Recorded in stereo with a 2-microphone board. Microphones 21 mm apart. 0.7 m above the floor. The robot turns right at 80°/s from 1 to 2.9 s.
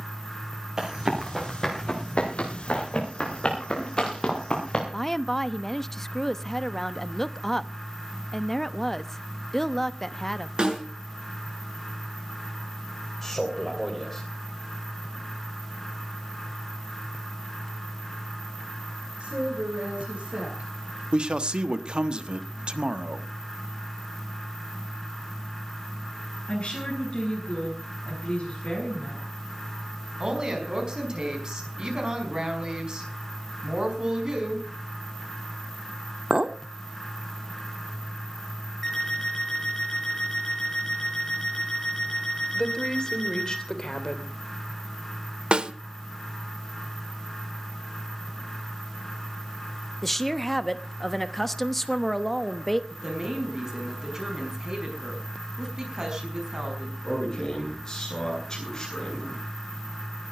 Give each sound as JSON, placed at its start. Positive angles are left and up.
{"t": 0.8, "sound": "running footsteps", "side_deg": -30, "distance_m": 8.5}
{"t": 4.9, "sound": "a woman speaking", "side_deg": 15, "distance_m": 0.6}
{"t": 10.6, "sound": "a snare drum", "side_deg": -50, "distance_m": 6.0}
{"t": 13.2, "sound": "a man speaking", "side_deg": 5, "distance_m": 3.0}
{"t": 19.2, "sound": "a woman speaking", "side_deg": -80, "distance_m": 9.0}
{"t": 21.1, "sound": "a man speaking", "side_deg": -50, "distance_m": 1.2}
{"t": 26.5, "sound": "a woman speaking", "side_deg": 60, "distance_m": 8.5}
{"t": 30.2, "sound": "a woman speaking", "side_deg": -40, "distance_m": 5.0}
{"t": 36.3, "sound": "a clink", "side_deg": -45, "distance_m": 0.7}
{"t": 38.8, "sound": "an alarm clock", "side_deg": 25, "distance_m": 8.5}
{"t": 42.5, "sound": "a woman speaking", "side_deg": 35, "distance_m": 2.5}
{"t": 45.5, "sound": "a snare drum", "side_deg": -50, "distance_m": 0.9}
{"t": 50.0, "sound": "a woman speaking", "side_deg": 10, "distance_m": 0.9}
{"t": 52.9, "sound": "a woman speaking", "side_deg": -25, "distance_m": 5.0}
{"t": 57.0, "sound": "a man speaking", "side_deg": 30, "distance_m": 8.5}